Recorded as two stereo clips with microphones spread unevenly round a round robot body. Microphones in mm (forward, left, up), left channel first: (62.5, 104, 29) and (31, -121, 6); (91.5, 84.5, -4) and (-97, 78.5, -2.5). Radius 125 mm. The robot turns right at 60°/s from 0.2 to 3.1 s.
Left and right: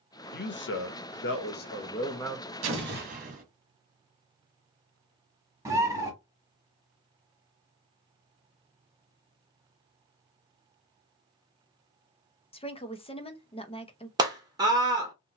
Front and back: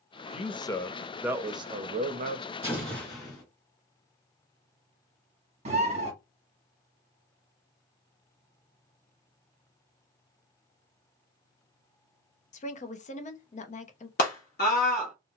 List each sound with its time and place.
0.3 s a man speaking: 45° left, 0.7 m; by 2.5 s straight behind, 0.7 m
2.6 s an explosion: 70° right, 1.2 m; by 3.4 s 40° right, 1.2 m
5.7 s a bird: 160° right, 1.1 m
12.5 s a woman speaking: 20° left, 0.6 m
14.2 s a scream: 30° right, 1.1 m